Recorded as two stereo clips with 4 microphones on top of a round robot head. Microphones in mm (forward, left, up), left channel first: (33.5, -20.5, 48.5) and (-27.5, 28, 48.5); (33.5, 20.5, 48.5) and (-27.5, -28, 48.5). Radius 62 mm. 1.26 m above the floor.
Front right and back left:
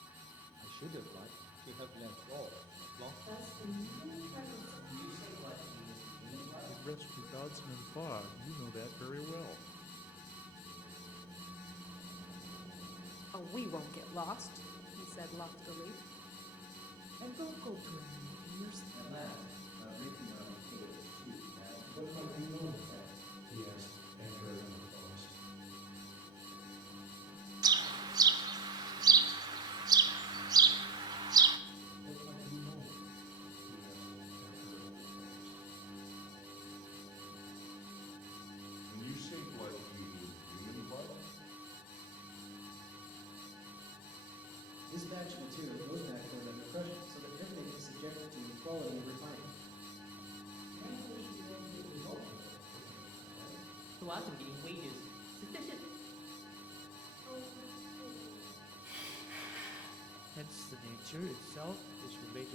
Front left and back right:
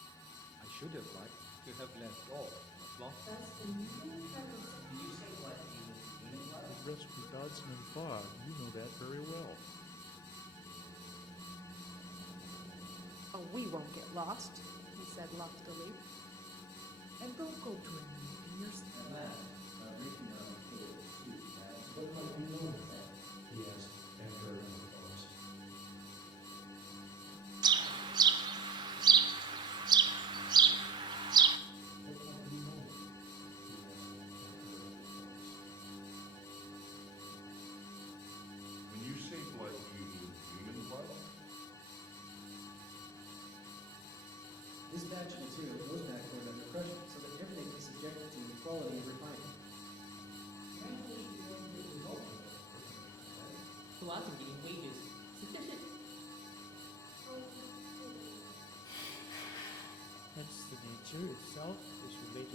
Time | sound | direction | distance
0.6 | a man speaking | 145° left | 1.2 m
3.2 | a woman speaking | 110° left | 6 m
4.9 | a man speaking | 120° left | 8 m
6.7 | a man speaking | 15° left | 0.8 m
13.3 | a woman speaking | 95° right | 0.9 m
17.2 | a woman speaking | 160° left | 1.5 m
18.9 | a man speaking | 170° left | 8.5 m
21.9 | a man speaking | straight behind | 6.5 m
27.6 | a bird | 175° right | 0.6 m
32.0 | a man speaking | 70° left | 7 m
38.9 | a man speaking | 80° right | 3 m
44.8 | a man speaking | 175° left | 2.5 m
50.7 | a man speaking | 120° left | 6.5 m
54.0 | a man speaking | 145° right | 1.8 m
57.2 | a woman speaking | 130° right | 6.5 m
58.8 | breathing | 80° left | 7 m
60.4 | a man speaking | 60° left | 0.9 m